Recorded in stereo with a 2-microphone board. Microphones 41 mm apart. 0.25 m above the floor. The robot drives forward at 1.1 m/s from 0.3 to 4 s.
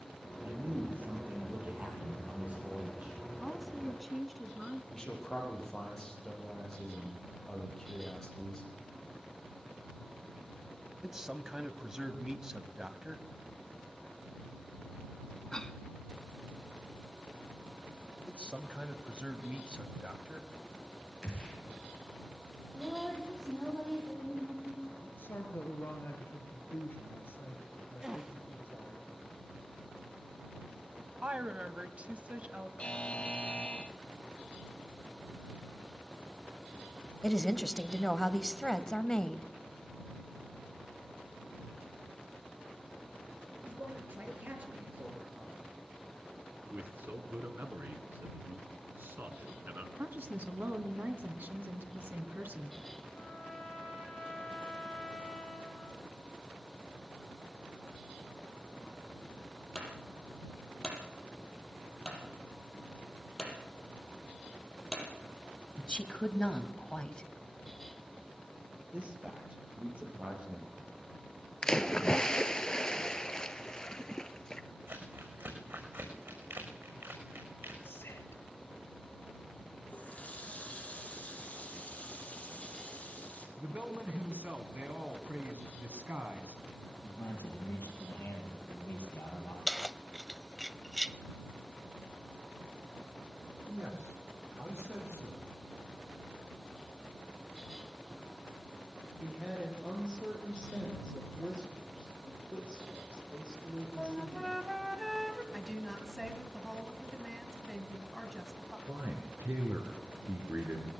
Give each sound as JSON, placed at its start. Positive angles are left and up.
{"t": 0.4, "sound": "a man speaking", "side_deg": -50, "distance_m": 5.0}
{"t": 3.4, "sound": "a woman speaking", "side_deg": -5, "distance_m": 1.6}
{"t": 4.9, "sound": "a man speaking", "side_deg": 10, "distance_m": 7.5}
{"t": 11.0, "sound": "a man speaking", "side_deg": -15, "distance_m": 1.4}
{"t": 15.5, "sound": "a cough", "side_deg": 15, "distance_m": 2.0}
{"t": 18.3, "sound": "a man speaking", "side_deg": -25, "distance_m": 1.3}
{"t": 21.2, "sound": "a gunshot", "side_deg": 10, "distance_m": 10.0}
{"t": 22.7, "sound": "a woman speaking", "side_deg": -15, "distance_m": 8.0}
{"t": 25.0, "sound": "a man speaking", "side_deg": 60, "distance_m": 4.0}
{"t": 28.0, "sound": "a gasp", "side_deg": -15, "distance_m": 1.3}
{"t": 31.2, "sound": "a woman speaking", "side_deg": -35, "distance_m": 1.1}
{"t": 32.8, "sound": "a buzzer", "side_deg": 30, "distance_m": 0.9}
{"t": 37.2, "sound": "a woman speaking", "side_deg": 20, "distance_m": 1.0}
{"t": 43.6, "sound": "a man speaking", "side_deg": -45, "distance_m": 5.0}
{"t": 46.7, "sound": "a man speaking", "side_deg": -60, "distance_m": 3.0}
{"t": 50.0, "sound": "a woman speaking", "side_deg": -55, "distance_m": 2.5}
{"t": 53.1, "sound": "a trumpet", "side_deg": 15, "distance_m": 5.0}
{"t": 59.8, "sound": "a clunk", "side_deg": 10, "distance_m": 7.5}
{"t": 65.8, "sound": "a woman speaking", "side_deg": 25, "distance_m": 1.7}
{"t": 68.9, "sound": "a man speaking", "side_deg": -30, "distance_m": 5.5}
{"t": 71.6, "sound": "a splash", "side_deg": 20, "distance_m": 0.9}
{"t": 74.9, "sound": "crumpling", "side_deg": -65, "distance_m": 6.5}
{"t": 77.8, "sound": "whispering", "side_deg": 80, "distance_m": 4.5}
{"t": 79.9, "sound": "a running tap", "side_deg": 35, "distance_m": 4.5}
{"t": 83.6, "sound": "a man speaking", "side_deg": -50, "distance_m": 2.5}
{"t": 87.0, "sound": "a man speaking", "side_deg": 60, "distance_m": 7.5}
{"t": 89.7, "sound": "keys jangling", "side_deg": -5, "distance_m": 0.6}
{"t": 93.7, "sound": "a man speaking", "side_deg": -70, "distance_m": 7.0}
{"t": 99.2, "sound": "a woman speaking", "side_deg": -20, "distance_m": 5.5}
{"t": 104.0, "sound": "a flute", "side_deg": 0, "distance_m": 1.2}
{"t": 105.5, "sound": "a woman speaking", "side_deg": -5, "distance_m": 2.0}
{"t": 108.9, "sound": "a man speaking", "side_deg": -60, "distance_m": 3.0}